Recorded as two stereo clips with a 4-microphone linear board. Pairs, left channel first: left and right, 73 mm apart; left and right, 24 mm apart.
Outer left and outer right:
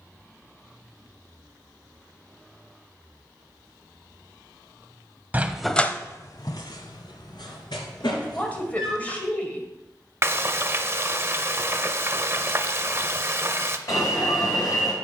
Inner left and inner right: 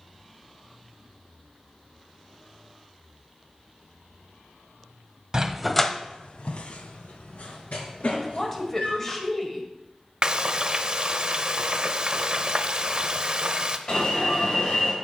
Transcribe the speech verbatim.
What if it was she?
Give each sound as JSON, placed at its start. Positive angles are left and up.
{"t": 5.3, "sound": "a dog barking", "side_deg": -25, "distance_m": 0.7}
{"t": 8.1, "sound": "a woman speaking", "side_deg": 20, "distance_m": 1.7}
{"t": 10.2, "sound": "frying", "side_deg": -35, "distance_m": 0.5}
{"t": 13.9, "sound": "an alarm", "side_deg": 55, "distance_m": 2.5}